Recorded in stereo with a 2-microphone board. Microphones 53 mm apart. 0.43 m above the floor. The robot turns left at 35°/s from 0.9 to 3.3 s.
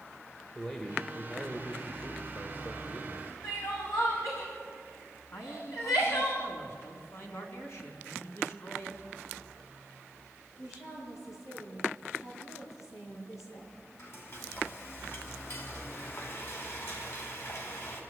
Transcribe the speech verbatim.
Lady, you better be confused by something. They don't love me. I am the they don't. Find our airship and destroy it. We shall necessarily have little to say on this matter.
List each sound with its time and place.
0.6 s a man speaking: 165° left, 1.8 m; by 3.3 s 80° left, 1.8 m
3.4 s crying: 70° left (ahead or behind), 7 m
5.3 s a man speaking: 60° left (ahead or behind), 4 m
10.6 s a woman speaking: 75° left (ahead or behind), 8.5 m
14.0 s frying: 55° left (ahead or behind), 4 m